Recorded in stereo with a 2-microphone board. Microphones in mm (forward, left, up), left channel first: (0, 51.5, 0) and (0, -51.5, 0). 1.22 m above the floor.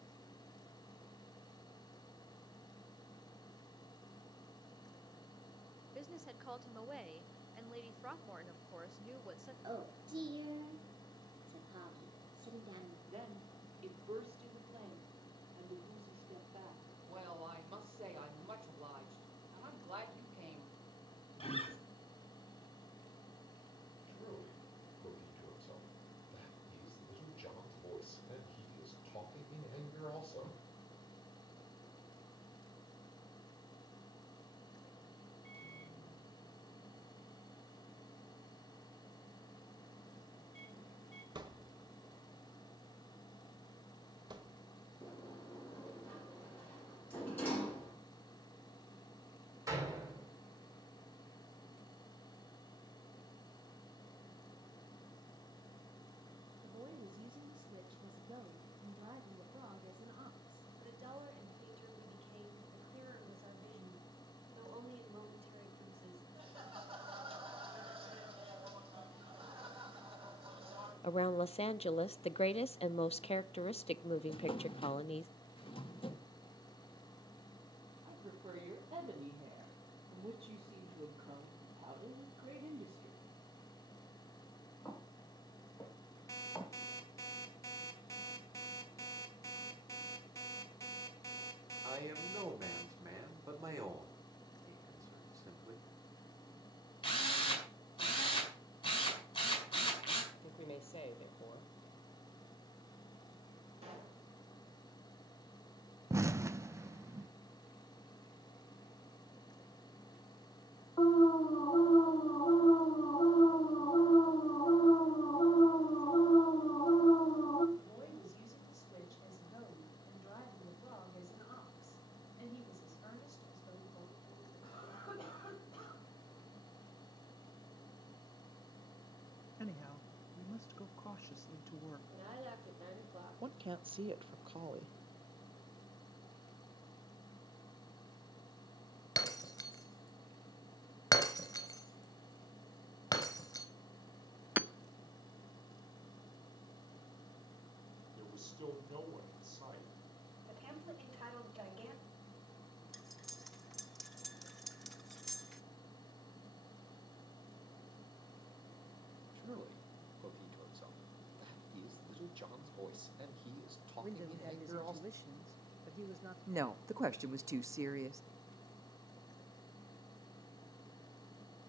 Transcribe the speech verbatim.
Business had called him away, and Lady Throckmorton, of course, knew what such... Oh, dear, said Polly, sitting down. Then it burst into flame, and the Woozy stepped back. Well, I must say I'm much obliged, and I'm glad you came. True, wrote he to himself. That is Little John's voice, and he is talking in anger also. And driving the frog as an ox. But a duller and fainter we became, the clearer was our vision, though only in momentary glimpses. Around Los Angeles, the greatest and most characteristic moving picture colonies. I prefer your ebony hair, from which you seem to have come powder with great industry. I am no man's man, but my own, he answered simply. I think we may say, therefore, Anyhow, we must go cautiously to work. Not after nine o'clock. One can't see it from Collie. There was still no one in sight. The pamphlet entitled Gigant... Surely, quoth he to himself, that is Little John's voice, and he is talking Wyndham in had his intuitions, but he was not... No, the question was too serious.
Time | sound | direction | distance
6.0 | a woman speaking | 5° right (ahead or behind) | 0.7 m
9.6 | a woman speaking | 50° right (ahead or behind) | 3.5 m
13.1 | a woman speaking | 75° right (ahead or behind) | 3.5 m
17.1 | a woman speaking | 65° right (ahead or behind) | 4 m
21.4 | a guitar | 75° left (ahead or behind) | 2 m
24.1 | a man speaking | 65° left (ahead or behind) | 6.5 m
30.4 | a whoosh | 15° left (ahead or behind) | 2.5 m
35.4 | a microwave | 85° right | 4.5 m
41.4 | a thud | 45° right (ahead or behind) | 1.4 m
45.0 | a sliding door | 20° left (ahead or behind) | 7 m
49.7 | a door slam | 35° right (ahead or behind) | 5 m
56.6 | a woman speaking | 50° right (ahead or behind) | 1.6 m
60.8 | a woman speaking | 85° right | 5.5 m
66.3 | laughter | 65° right (ahead or behind) | 6.5 m
71.0 | a woman speaking | 85° left | 0.5 m
74.3 | a drawer | 60° left (ahead or behind) | 0.8 m
78.0 | a woman speaking | 70° right (ahead or behind) | 3.5 m
84.8 | footsteps | 25° left (ahead or behind) | 4.5 m
86.3 | an alarm clock | 30° left (ahead or behind) | 3 m
91.8 | a man speaking | 35° right (ahead or behind) | 3.5 m
97.0 | a drill | 50° left (ahead or behind) | 6 m
100.3 | a man speaking | 75° left (ahead or behind) | 1.4 m
103.8 | a pop | 70° right (ahead or behind) | 6 m
106.1 | an explosion | 30° right (ahead or behind) | 0.6 m
111.0 | an alarm | 60° left (ahead or behind) | 1.0 m
117.8 | a woman speaking | 35° left (ahead or behind) | 5.5 m
124.6 | a cough | 50° left (ahead or behind) | 6 m
129.6 | a woman speaking | 25° left (ahead or behind) | 0.6 m
132.1 | a woman speaking | 80° right | 4.5 m
133.4 | a woman speaking | 55° right (ahead or behind) | 0.5 m
139.2 | breaking glass | 40° left (ahead or behind) | 1.4 m
144.6 | hammering | 20° right (ahead or behind) | 0.6 m
148.2 | a man speaking | 55° right (ahead or behind) | 4 m
150.5 | a woman speaking | 75° right (ahead or behind) | 6.5 m
152.9 | cutlery clinking | 5° left (ahead or behind) | 0.6 m
159.3 | a man speaking | 55° right (ahead or behind) | 1.7 m
164.0 | a man speaking | 30° right (ahead or behind) | 0.7 m
166.5 | a woman speaking | 30° right (ahead or behind) | 0.6 m